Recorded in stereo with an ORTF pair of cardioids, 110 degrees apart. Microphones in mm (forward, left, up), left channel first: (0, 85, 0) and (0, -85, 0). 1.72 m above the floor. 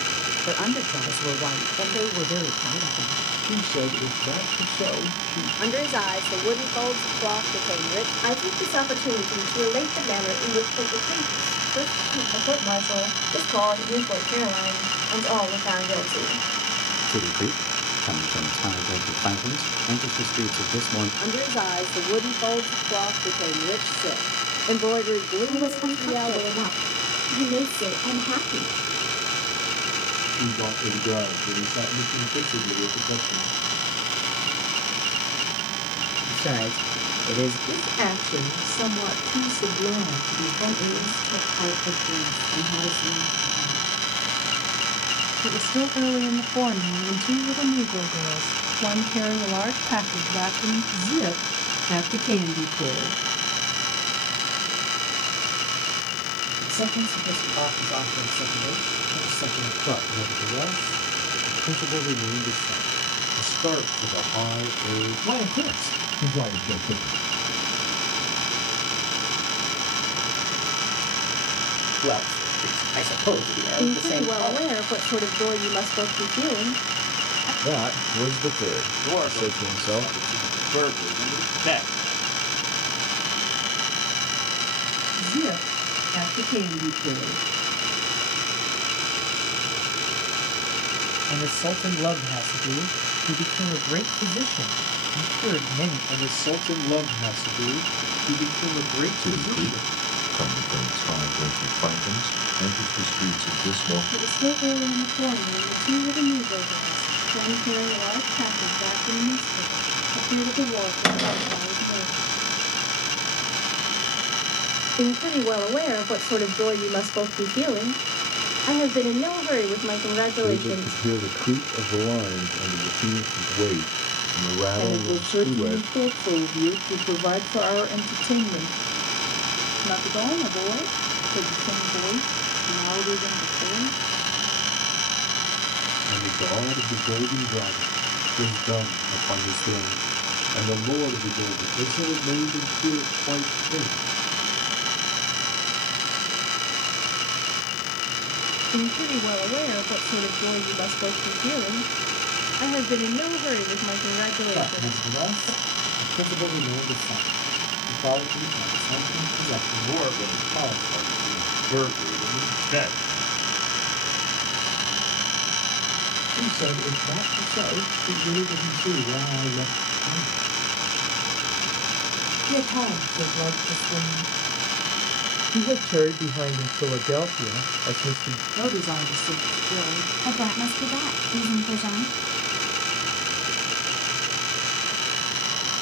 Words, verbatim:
Their underclaws were white, and they were very proud of them. He said if that's so, she... Under his eyes, the wooden folds of cloth became rich. I take this opportunity to relate the manner in which they were painted. First, a court-martial was called Newport, Caroline, and all were found guilty. Kitty Creek comes from the town of Edward Franklin's, enters the streets of this one. Under his eyes, the wooden folds of cloth became rich silk. Embroidered blue was uncomfortable enough. You may say unhappy. He got in drugs and he sat looking fixedly at the customer. Besides, it is this action somewhat too sublime to be Bentley's took out of dress and had his laugh about. It was still early in the forenoon when two little Negro girls, one carrying a large package wrapped in zip, at the candy pull. Second suggested office offer of secondary, and second but nevertheless, the principal remained the same. The start for the high age. Why, of course. His wife jumped in. Well, I suppose we are the same. Well aware of what sort of joy you must both be feeling. That was the third. Or said to himself, burglars under the deck. Zip at the candy pull. And the Sultan loved Hassebu, who became a great physician and cured many. And the Sultan loved Hassebu, who became a great physician. Coming from the town of Edward Franklin's, enters the streets of Dismal. It was still early in the morning when the two little Negro girls, one carrying a large package wrapped in a newspaper, appeared at the wharf and watched by his nurse. Being pretty well aware of what sort of joy you must both be feeling, I have been in no hurry with my congratulations. They could hear the creak of the lines under the Phoenix's weight and the rattle of the certainly thoughtful of you to provide for our entertainment. Not at all, my boy, said the same voice, louder than before. And the God of the Golden Dragon was done upon his throne, and the Lord of the Golden also made him feel quite thin. Being pretty well aware of what sort of joy you must both be feeling, I have been in no hurry with my congratulations. But nevertheless, the principal remained the same. The quality of the Sultan possession more of what is called burglary than his dead. He said if that was so, he really didn't see why I left home. He had had his life this morning. He had carried behind in Philadelphia as Mister No desire to see really. But that must be that. He's in prison.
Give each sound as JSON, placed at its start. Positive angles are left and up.
{"t": 0.5, "sound": "a woman speaking", "azimuth_deg": 15, "distance_m": 0.7}
{"t": 3.4, "sound": "a man speaking", "azimuth_deg": 65, "distance_m": 1.3}
{"t": 5.6, "sound": "a woman speaking", "azimuth_deg": 0, "distance_m": 0.6}
{"t": 8.2, "sound": "a woman speaking", "azimuth_deg": 35, "distance_m": 1.7}
{"t": 12.3, "sound": "a woman speaking", "azimuth_deg": 30, "distance_m": 1.5}
{"t": 17.1, "sound": "a man speaking", "azimuth_deg": 25, "distance_m": 0.5}
{"t": 21.2, "sound": "a woman speaking", "azimuth_deg": 25, "distance_m": 0.6}
{"t": 25.5, "sound": "a woman speaking", "azimuth_deg": 35, "distance_m": 1.1}
{"t": 30.3, "sound": "a man speaking", "azimuth_deg": 55, "distance_m": 1.4}
{"t": 36.3, "sound": "a man speaking", "azimuth_deg": 10, "distance_m": 1.5}
{"t": 37.7, "sound": "a woman speaking", "azimuth_deg": 65, "distance_m": 2.0}
{"t": 40.6, "sound": "a woman speaking", "azimuth_deg": 65, "distance_m": 2.0}
{"t": 45.4, "sound": "a woman speaking", "azimuth_deg": -5, "distance_m": 0.7}
{"t": 50.9, "sound": "a woman speaking", "azimuth_deg": 5, "distance_m": 1.1}
{"t": 56.6, "sound": "a man speaking", "azimuth_deg": 65, "distance_m": 1.3}
{"t": 59.9, "sound": "a man speaking", "azimuth_deg": 35, "distance_m": 0.8}
{"t": 63.4, "sound": "a man speaking", "azimuth_deg": 65, "distance_m": 1.3}
{"t": 65.2, "sound": "a man speaking", "azimuth_deg": 70, "distance_m": 2.5}
{"t": 72.0, "sound": "a man speaking", "azimuth_deg": 55, "distance_m": 1.3}
{"t": 73.8, "sound": "a woman speaking", "azimuth_deg": 20, "distance_m": 0.6}
{"t": 77.6, "sound": "a man speaking", "azimuth_deg": 0, "distance_m": 0.6}
{"t": 79.0, "sound": "a man speaking", "azimuth_deg": 45, "distance_m": 0.9}
{"t": 85.2, "sound": "a woman speaking", "azimuth_deg": 55, "distance_m": 2.0}
{"t": 91.3, "sound": "a man speaking", "azimuth_deg": 10, "distance_m": 1.0}
{"t": 96.1, "sound": "a man speaking", "azimuth_deg": 55, "distance_m": 1.1}
{"t": 99.2, "sound": "a man speaking", "azimuth_deg": 30, "distance_m": 1.1}
{"t": 104.1, "sound": "a woman speaking", "azimuth_deg": 55, "distance_m": 1.0}
{"t": 111.0, "sound": "a cupboard door", "azimuth_deg": 0, "distance_m": 0.7}
{"t": 115.0, "sound": "a woman speaking", "azimuth_deg": 20, "distance_m": 0.9}
{"t": 120.4, "sound": "a man speaking", "azimuth_deg": 10, "distance_m": 0.7}
{"t": 124.8, "sound": "a woman speaking", "azimuth_deg": 45, "distance_m": 0.7}
{"t": 129.8, "sound": "a woman speaking", "azimuth_deg": 45, "distance_m": 0.7}
{"t": 136.1, "sound": "a man speaking", "azimuth_deg": 60, "distance_m": 0.9}
{"t": 141.8, "sound": "a man speaking", "azimuth_deg": 50, "distance_m": 1.1}
{"t": 148.7, "sound": "a woman speaking", "azimuth_deg": 65, "distance_m": 0.6}
{"t": 154.5, "sound": "a man speaking", "azimuth_deg": 60, "distance_m": 1.5}
{"t": 159.8, "sound": "a man speaking", "azimuth_deg": 65, "distance_m": 2.0}
{"t": 166.3, "sound": "a man speaking", "azimuth_deg": 60, "distance_m": 2.0}
{"t": 172.5, "sound": "a woman speaking", "azimuth_deg": 55, "distance_m": 2.0}
{"t": 175.5, "sound": "a woman speaking", "azimuth_deg": 0, "distance_m": 0.6}
{"t": 178.6, "sound": "a woman speaking", "azimuth_deg": 15, "distance_m": 1.5}
{"t": 180.2, "sound": "a woman speaking", "azimuth_deg": 10, "distance_m": 1.3}